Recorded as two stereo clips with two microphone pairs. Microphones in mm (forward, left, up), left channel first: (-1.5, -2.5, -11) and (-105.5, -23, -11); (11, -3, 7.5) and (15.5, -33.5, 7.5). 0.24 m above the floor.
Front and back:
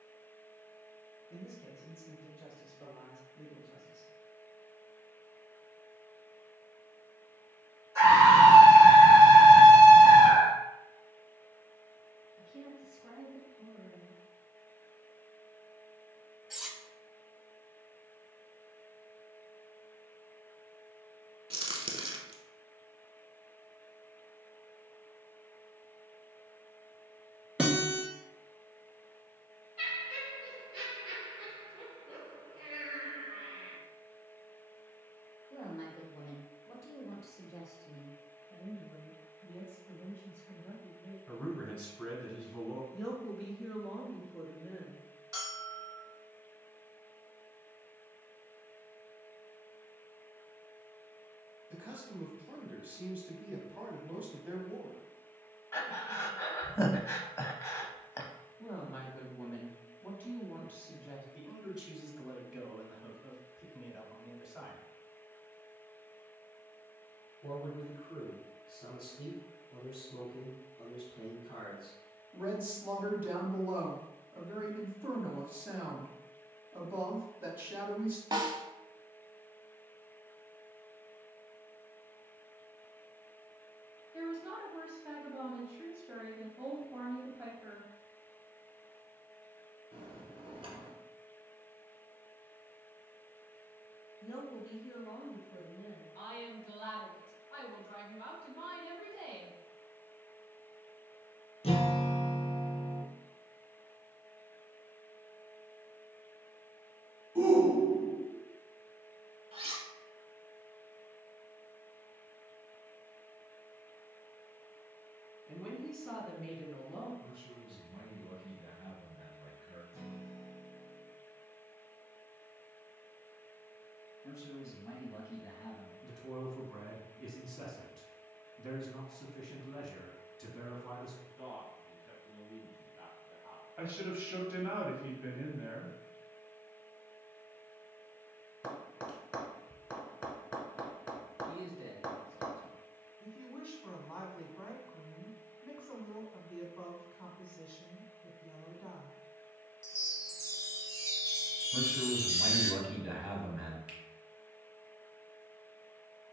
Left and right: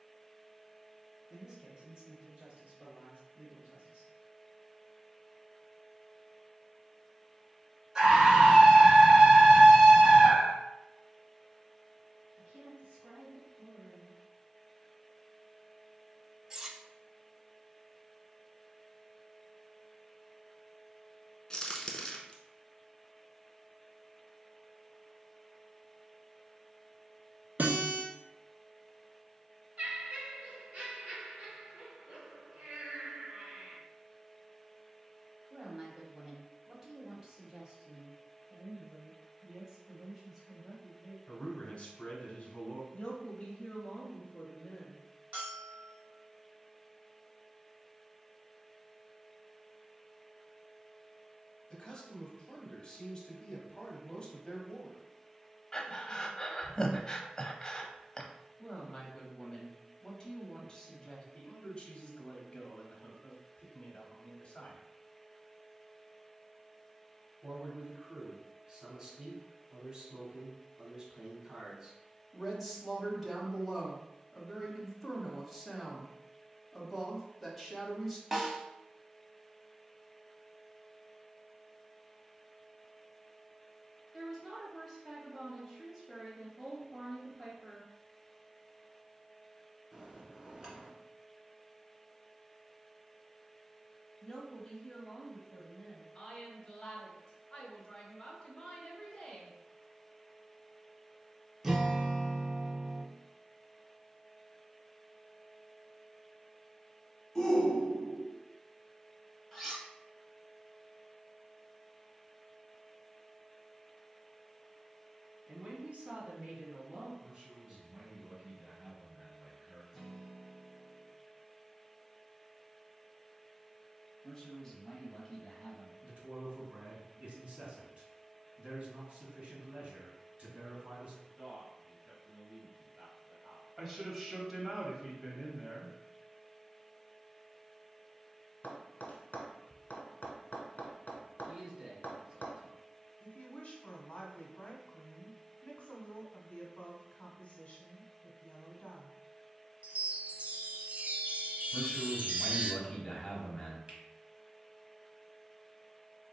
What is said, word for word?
In this case, incidental justice belies legal justice. I cannot describe it in word. Well, my good woman, what do you want to suggest to me? At any rate, the exclamations cannot be made. A rumor had spread that his volor... Young will be here long before the men. The custom of plunder seems to be a part of most of their war. Well, my good woman, what do you want to suggest? The otter chooses to let it go in the hope of picking it up on the other side. Forward with the crew. Some asleep, others smoking, others playing cards. Red slaughter down below. A very inferno of sound. Above, that shadowy... There was not a worse vagabond in Shrewsbury than old Barney the Piper. Young will be here long before the men. I am glad of it. I will drive you out to mine every day. And when he saw the maiden alone... I'm sure he's mighty lucky to have a man like her. Mercer is mighty lucky to have him. The toil for bread is incessant. There is not sufficient leisure to verify this. Dog to be kept in the lean to back of the house. I should have shooked him out if he'd been in there. He is dead, Scotty. If you wish for a lively bridegroom, mix a little of the above composition with yellow dye. Mercer was mighty lucky to have a man.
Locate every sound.
1.3 s a man speaking: 20° right, 1.9 m; by 4.1 s 95° right, 2.5 m
8.0 s a scream: 130° right, 2.0 m
12.4 s a woman speaking: 90° right, 1.9 m
16.5 s cutlery clinking: 105° right, 0.5 m
21.5 s a crack: 165° left, 0.8 m
27.6 s a guitar: 90° right, 1.2 m
29.8 s laughter: 100° right, 2 m
35.5 s a woman speaking: 35° right, 1.3 m
38.5 s a woman speaking: 20° right, 1.3 m
41.3 s a man speaking: 85° left, 1.5 m
42.9 s a woman speaking: 100° left, 1.0 m
45.3 s a bell: 120° right, 1.9 m
51.7 s a man speaking: 135° left, 1.2 m
55.7 s breathing: 55° left, 0.5 m
58.6 s a woman speaking: 65° left, 1.0 m
61.3 s a man speaking: 120° left, 1.1 m
67.4 s a man speaking: 15° right, 1.5 m
72.3 s a woman speaking: 165° right, 1.1 m
78.3 s a snare drum: 155° right, 0.7 m
84.1 s a woman speaking: 160° right, 1.0 m
89.9 s a bell: 145° right, 1.4 m
94.2 s a woman speaking: 30° left, 1.2 m
96.2 s a woman speaking: 55° left, 1.2 m
101.6 s a guitar: 5° right, 0.8 m
107.3 s a shout: 160° left, 1.2 m
109.5 s cutlery clinking: 165° right, 1.5 m
115.5 s a woman speaking: 75° right, 1.8 m
117.2 s a man speaking: 155° right, 2 m
119.9 s a guitar: 165° right, 1.0 m
124.2 s a man speaking: 25° left, 1.5 m
126.0 s a man speaking: 75° right, 2 m
131.2 s a man speaking: 135° right, 1.3 m
133.8 s a man speaking: 155° right, 1.1 m
138.6 s tapping: 90° left, 1.0 m
141.5 s a man speaking: 125° right, 1.4 m
143.2 s a woman speaking: 85° left, 1.2 m
149.8 s a chime: 55° right, 0.6 m
151.7 s a man speaking: 120° left, 1.2 m
153.9 s a finger snap: 100° right, 1.1 m